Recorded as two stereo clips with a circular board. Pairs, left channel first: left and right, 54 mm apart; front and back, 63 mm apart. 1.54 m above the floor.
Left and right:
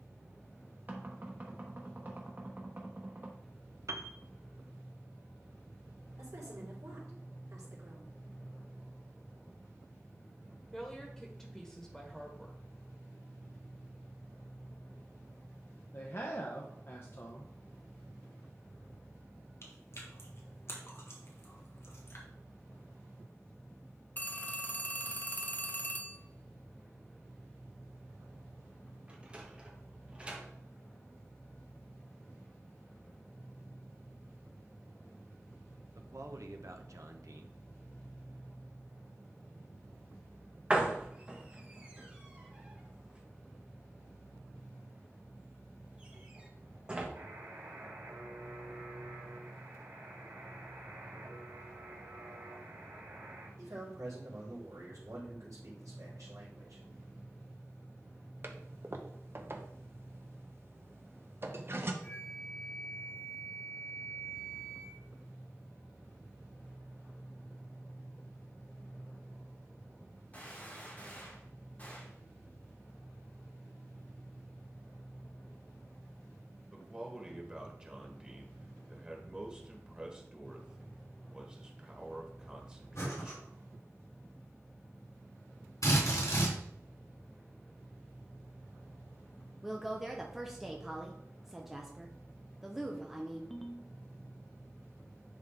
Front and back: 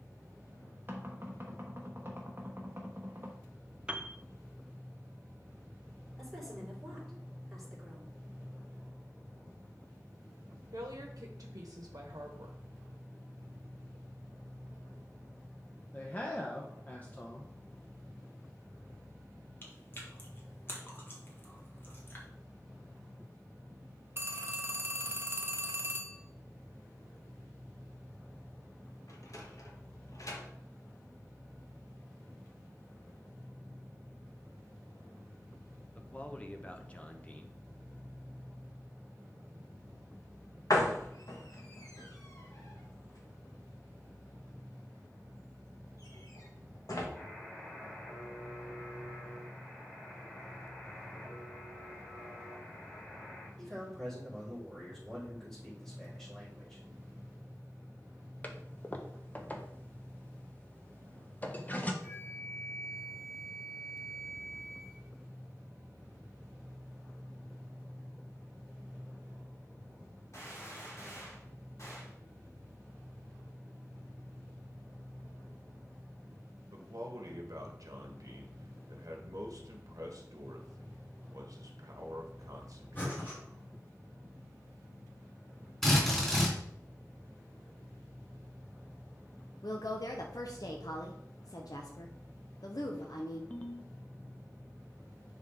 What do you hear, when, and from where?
0.9 s knocking: 135° right, 1.1 m
3.9 s a piano: 110° right, 0.6 m
6.2 s a woman speaking: 85° right, 3.5 m
10.7 s a woman speaking: 175° left, 1.1 m
15.9 s a man speaking: 60° left, 0.8 m
19.6 s chewing: 55° left, 1.5 m
24.2 s a phone ringing: 135° left, 0.9 m
29.1 s a sliding door: 20° right, 1.2 m
36.0 s a man speaking: 70° right, 0.8 m
40.7 s a door slam: 20° right, 1.5 m
47.1 s a buzzer: 85° right, 3 m
53.6 s a man speaking: 85° right, 3.5 m
58.4 s a toilet flushing: 55° right, 0.8 m
62.0 s a flute: 25° left, 3 m
70.3 s a gunshot: 30° left, 2 m
76.7 s a man speaking: 160° right, 1.3 m
83.0 s breathing: 55° left, 3 m
85.8 s a drill: 80° left, 3.5 m
89.6 s a woman speaking: 5° right, 0.8 m
93.5 s a ringtone: 10° left, 0.7 m